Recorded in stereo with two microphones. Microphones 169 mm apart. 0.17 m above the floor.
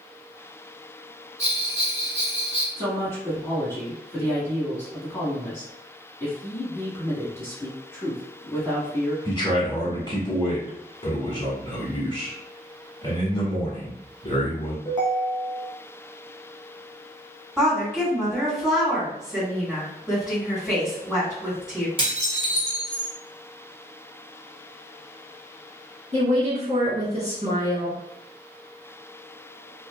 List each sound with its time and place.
1.4 s a bell: 40° right (ahead or behind), 1.8 m
2.8 s a woman speaking: 15° left (ahead or behind), 1.6 m
9.2 s a man speaking: 30° left (ahead or behind), 1.2 m
14.8 s a ringtone: 15° left (ahead or behind), 0.9 m
17.6 s a woman speaking: 5° right (ahead or behind), 1.7 m
22.0 s dishes clattering: 35° right (ahead or behind), 1.1 m
26.1 s a woman speaking: 45° right (ahead or behind), 2.0 m